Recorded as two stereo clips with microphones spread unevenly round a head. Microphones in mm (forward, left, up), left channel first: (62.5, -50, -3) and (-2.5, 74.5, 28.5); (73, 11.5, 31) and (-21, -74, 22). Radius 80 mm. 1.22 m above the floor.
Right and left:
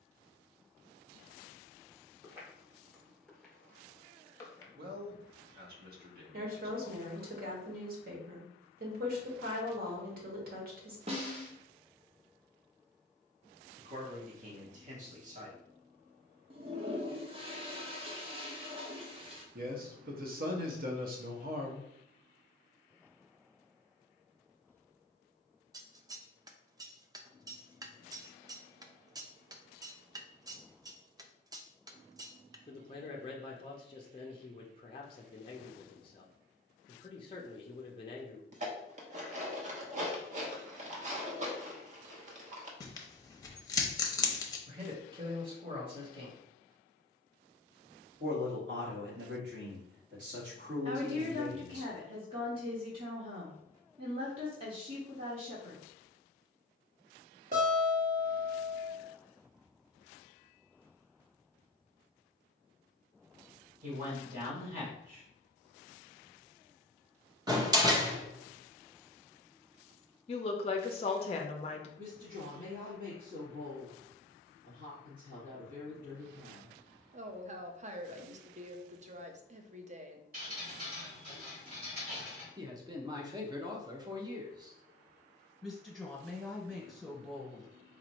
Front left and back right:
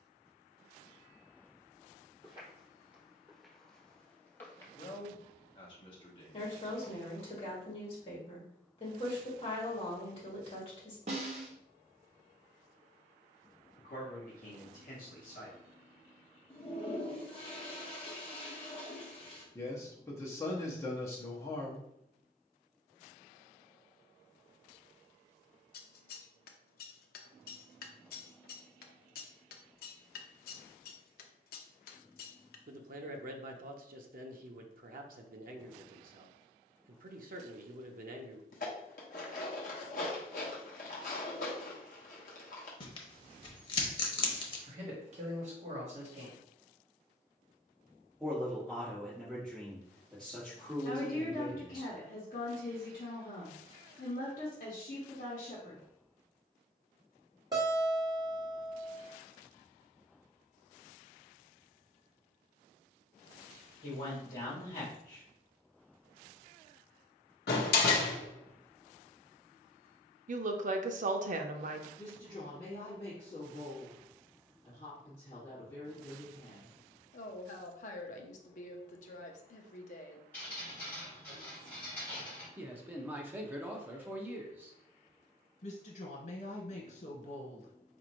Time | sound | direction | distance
2.2 | footsteps | 155° left | 1.4 m
4.8 | a man speaking | 100° left | 1.0 m
6.3 | a woman speaking | 100° left | 1.4 m
11.1 | a snare drum | 175° left | 0.6 m
13.8 | a man speaking | 85° left | 1.0 m
16.5 | a toilet flushing | 90° left | 0.6 m
19.6 | a man speaking | 110° left | 0.9 m
25.7 | scissors | 50° left | 0.5 m
32.7 | a man speaking | 125° right | 0.6 m
38.5 | dishes clattering | 85° left | 0.8 m
42.8 | tearing paper | 10° left | 0.8 m
44.7 | a man speaking | straight behind | 1.3 m
48.2 | a man speaking | 135° left | 2 m
50.9 | a woman speaking | 85° left | 1.1 m
57.5 | a guitar | 155° left | 1.3 m
63.8 | a man speaking | 105° left | 1.8 m
67.5 | a door slam | 60° left | 0.8 m
70.3 | a woman speaking | 115° right | 0.6 m
72.0 | a woman speaking | 100° left | 1.9 m
77.1 | a woman speaking | 75° left | 0.6 m
80.3 | dripping | 120° left | 2 m
82.6 | a man speaking | 175° left | 0.6 m
85.6 | a woman speaking | 20° left | 1.3 m